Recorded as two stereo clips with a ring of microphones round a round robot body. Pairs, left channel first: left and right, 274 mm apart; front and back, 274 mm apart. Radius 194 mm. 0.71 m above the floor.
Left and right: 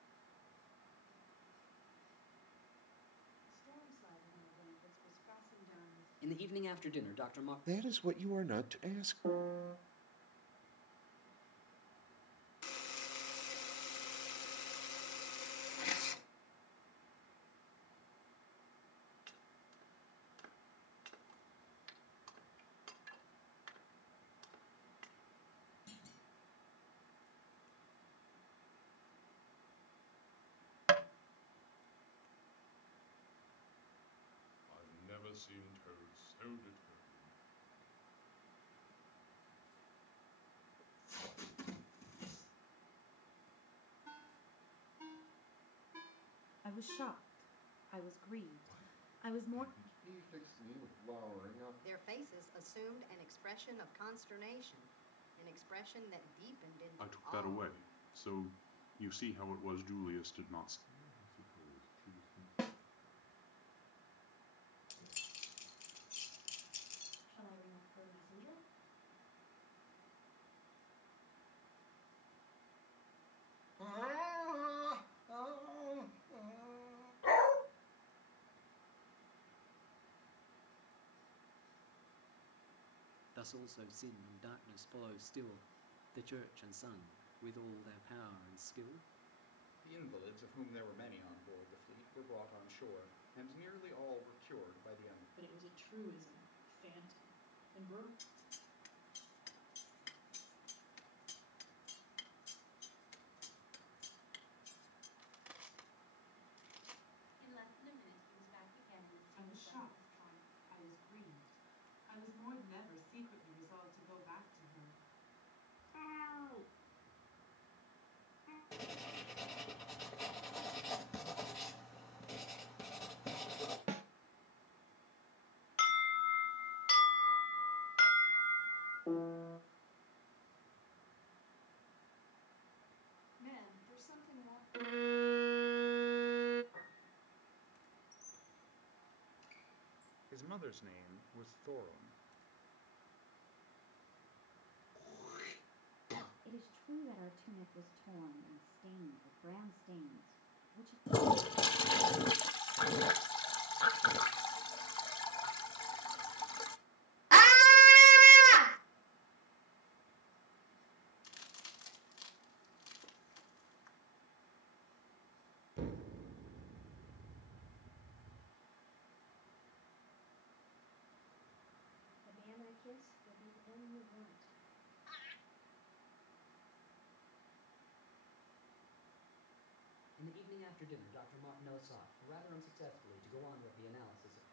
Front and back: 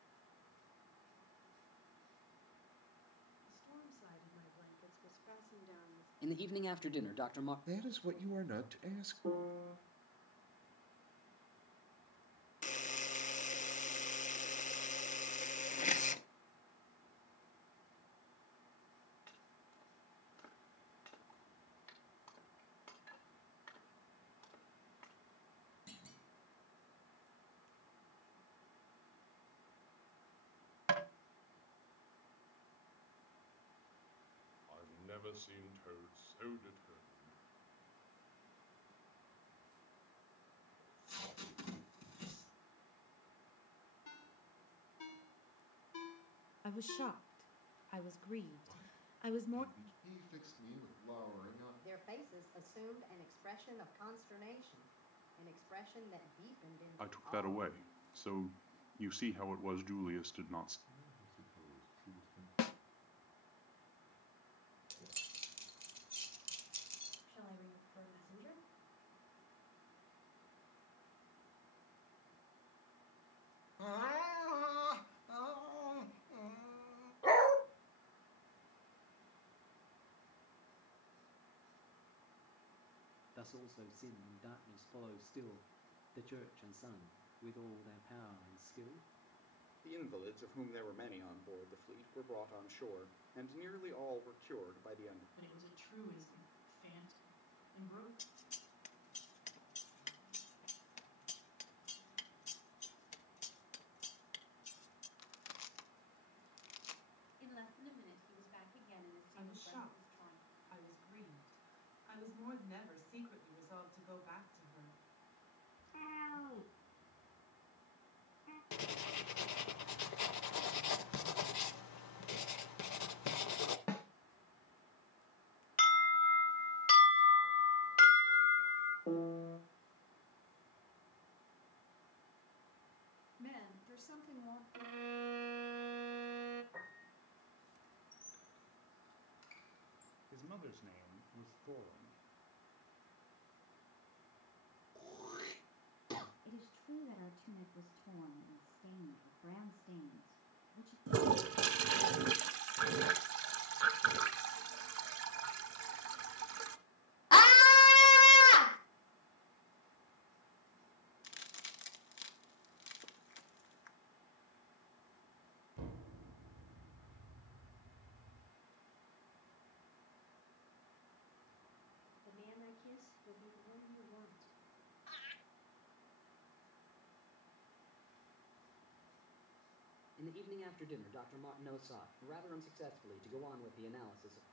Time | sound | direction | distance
3.5 | a woman speaking | 25° left | 3 m
6.2 | a man speaking | 75° left | 1.2 m
7.7 | a man speaking | 140° right | 0.5 m
9.2 | a piano | 125° right | 1.1 m
12.6 | a buzzer | 65° left | 0.7 m
19.3 | chopping | 80° right | 1.4 m
25.9 | a clunk | 95° left | 3 m
30.9 | tapping | 130° right | 0.8 m
34.7 | a man speaking | 100° left | 1.7 m
40.8 | tape being pulled | 20° left | 5 m
44.1 | a ringtone | 10° right | 1.8 m
46.6 | a woman speaking | 40° left | 0.9 m
48.6 | a man speaking | 65° left | 4 m
50.0 | a man speaking | 5° right | 3 m
51.8 | a woman speaking | 95° right | 1.3 m
57.0 | a man speaking | 95° left | 0.8 m
60.9 | a man speaking | 105° left | 2 m
62.6 | a snare drum | 5° left | 0.7 m
64.9 | keys jangling | 110° left | 2.5 m
67.3 | a woman speaking | 80° left | 8.5 m
73.8 | crying | straight ahead | 1.0 m
77.2 | a dog barking | 75° left | 4 m
83.3 | a man speaking | 85° right | 0.8 m
89.8 | a man speaking | 80° left | 2.5 m
95.4 | a woman speaking | 35° right | 4.5 m
98.2 | scissors | 55° left | 0.7 m
105.2 | crushing | 5° right | 0.7 m
107.4 | a woman speaking | 60° left | 5 m
109.4 | a woman speaking | 80° left | 8.5 m
115.8 | a cat meowing | 60° left | 2.0 m
118.7 | writing | 10° left | 0.8 m
123.9 | a snare drum | 70° right | 0.5 m
125.8 | an alarm | 60° left | 4.5 m
129.1 | a piano | 20° left | 1.2 m
133.4 | a woman speaking | 55° left | 5 m
134.7 | a violin | 140° right | 0.7 m
136.7 | a piano | 95° left | 9 m
138.1 | a squeak | 45° left | 3 m
140.3 | a man speaking | 120° right | 0.9 m
144.9 | throat clearing | 75° left | 2.5 m
146.4 | a woman speaking | 50° right | 0.9 m
151.1 | a toilet flushing | 160° left | 0.8 m
157.3 | a scream | 55° right | 0.6 m
161.2 | a crack | 45° left | 1.4 m
165.8 | an explosion | 145° right | 0.6 m
172.2 | a woman speaking | 10° left | 1.8 m
175.1 | laughter | 65° left | 3 m
180.2 | a man speaking | 85° left | 1.8 m